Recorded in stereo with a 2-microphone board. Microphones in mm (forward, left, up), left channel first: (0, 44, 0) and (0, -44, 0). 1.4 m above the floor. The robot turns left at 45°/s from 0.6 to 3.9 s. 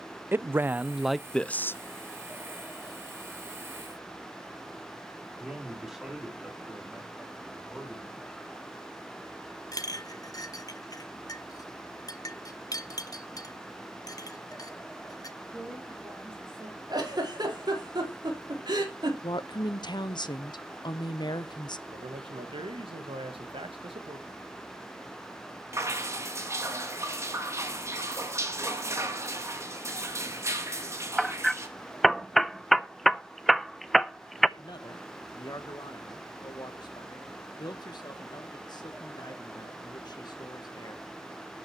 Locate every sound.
0.3 s a man speaking: 155° right, 0.5 m; by 1.8 s 150° left, 0.5 m
5.4 s a man speaking: 5° right (ahead or behind), 3.5 m
9.7 s a clink: 45° left (ahead or behind), 0.8 m
15.5 s a woman speaking: 25° right (ahead or behind), 4 m
16.9 s a giggle: 50° right (ahead or behind), 3.5 m
19.2 s a woman speaking: 55° left (ahead or behind), 0.8 m
21.9 s a man speaking: 85° right, 1.7 m
25.7 s dripping: 35° right (ahead or behind), 2 m
31.2 s hammering: centre (ahead or behind), 0.6 m
34.6 s a man speaking: 55° left (ahead or behind), 1.1 m